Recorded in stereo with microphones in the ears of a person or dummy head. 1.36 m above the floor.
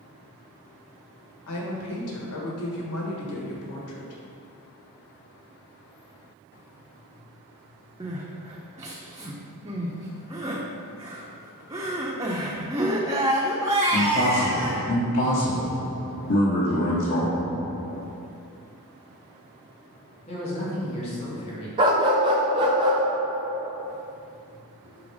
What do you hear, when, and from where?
1.5 s a woman speaking: 70° left (ahead or behind), 1.5 m
8.0 s crying: 20° right (ahead or behind), 0.6 m
13.9 s a man speaking: 60° left (ahead or behind), 1.1 m
20.3 s a man speaking: 35° left (ahead or behind), 2.0 m
21.8 s a dog barking: 25° right (ahead or behind), 0.8 m